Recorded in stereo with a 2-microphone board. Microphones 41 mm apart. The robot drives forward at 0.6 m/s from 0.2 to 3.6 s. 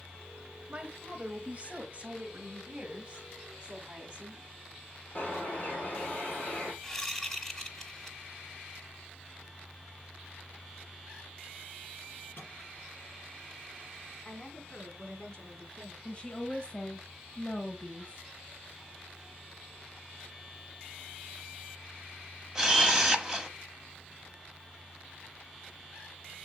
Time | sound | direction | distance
0.7 | a woman speaking | 35° right (ahead or behind) | 1.6 m
5.2 | a bird | 35° left (ahead or behind) | 2.5 m
6.8 | a whoosh | 10° left (ahead or behind) | 1.3 m
12.4 | a microwave | 55° left (ahead or behind) | 5.5 m
14.2 | a woman speaking | 25° left (ahead or behind) | 2.5 m
16.1 | a woman speaking | 30° left (ahead or behind) | 1.0 m
22.6 | a camera shutter | 15° right (ahead or behind) | 1.1 m